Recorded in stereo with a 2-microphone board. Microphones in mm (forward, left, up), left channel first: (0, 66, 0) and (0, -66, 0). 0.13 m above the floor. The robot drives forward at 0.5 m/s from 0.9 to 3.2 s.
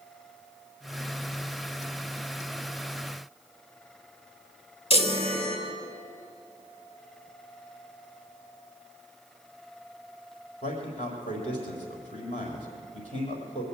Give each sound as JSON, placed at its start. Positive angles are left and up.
{"t": 4.9, "sound": "a chime", "side_deg": 40, "distance_m": 2.0}
{"t": 10.6, "sound": "a man speaking", "side_deg": 50, "distance_m": 4.5}